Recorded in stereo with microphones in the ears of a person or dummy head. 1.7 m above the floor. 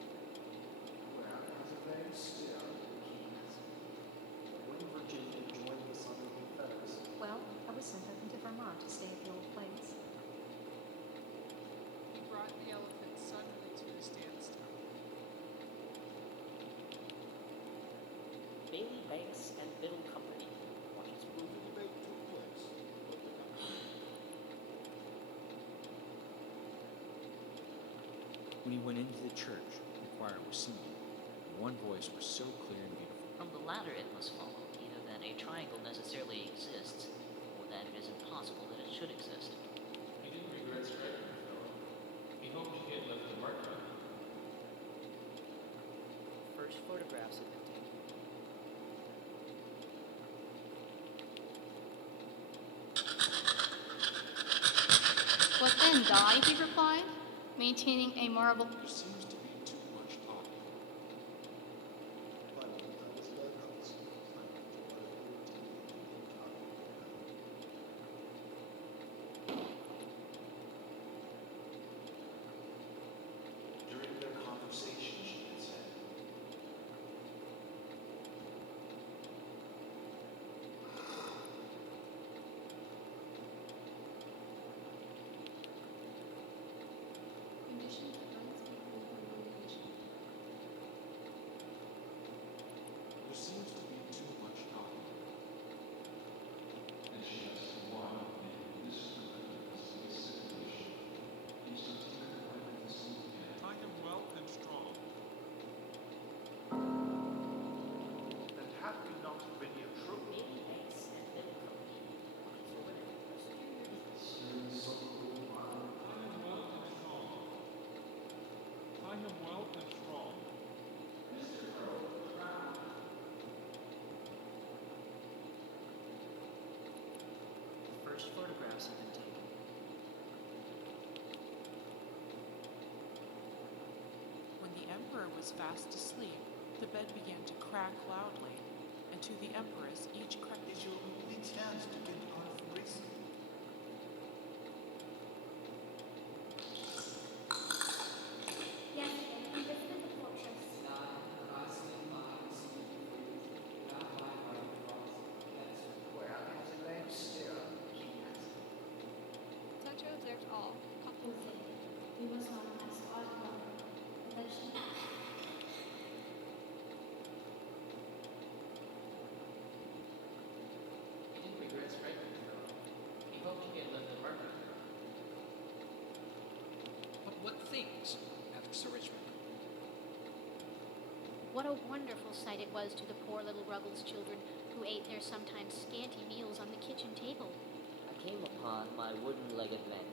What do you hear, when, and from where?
1.0 s a man speaking: 85° left, 3 m
4.5 s a man speaking: 40° right (ahead or behind), 2.5 m
7.2 s a woman speaking: 10° right (ahead or behind), 1.4 m
12.1 s a woman speaking: 50° right (ahead or behind), 0.7 m
18.7 s a woman speaking: 40° left (ahead or behind), 1.4 m
21.4 s a man speaking: 45° left (ahead or behind), 0.8 m
23.5 s a gasp: 15° right (ahead or behind), 2.5 m
28.6 s a man speaking: 70° left (ahead or behind), 0.5 m
33.4 s a man speaking: 10° left (ahead or behind), 1.3 m
40.2 s a man speaking: 55° left (ahead or behind), 7.5 m
46.4 s a man speaking: 45° right (ahead or behind), 0.5 m
53.0 s breathing: 70° right (ahead or behind), 0.9 m
55.6 s a woman speaking: 75° left (ahead or behind), 0.9 m
58.8 s a man speaking: 60° left (ahead or behind), 3 m
62.5 s a man speaking: 55° right (ahead or behind), 2.5 m
69.5 s an explosion: 45° right (ahead or behind), 0.5 m
73.9 s a man speaking: 25° left (ahead or behind), 6.5 m
80.8 s breathing: 30° left (ahead or behind), 2.5 m
87.7 s a woman speaking: 75° right (ahead or behind), 3 m
93.2 s a man speaking: 75° left (ahead or behind), 2 m
97.1 s a man speaking: 35° left (ahead or behind), 10 m
103.6 s a man speaking: 60° right (ahead or behind), 1.1 m
106.7 s a piano: centre (ahead or behind), 1.0 m
108.6 s a man speaking: 10° left (ahead or behind), 3.5 m
110.3 s a woman speaking: 80° left, 2 m
114.1 s a man speaking: 80° right, 5.5 m
116.0 s a man speaking: 70° right (ahead or behind), 3.5 m
119.0 s a man speaking: 10° right (ahead or behind), 1.4 m
121.3 s a woman speaking: 45° right (ahead or behind), 9.5 m
127.9 s a man speaking: 80° right, 2 m
134.6 s a woman speaking: 80° left, 1.0 m
140.7 s a man speaking: 85° left, 4 m
146.6 s chewing: 5° right (ahead or behind), 2.5 m
148.9 s a woman speaking: 25° left (ahead or behind), 7 m
150.7 s a man speaking: 40° right (ahead or behind), 5.5 m
156.1 s a man speaking: 15° left (ahead or behind), 6.5 m
159.8 s a woman speaking: 30° left (ahead or behind), 0.5 m
161.2 s a woman speaking: 45° left (ahead or behind), 9 m
164.7 s laughter: 90° right, 7.5 m
171.3 s a man speaking: 40° right (ahead or behind), 3.5 m
177.2 s a man speaking: 50° left (ahead or behind), 2 m
181.5 s a woman speaking: 10° left (ahead or behind), 0.6 m
188.1 s a man speaking: 20° right (ahead or behind), 1.2 m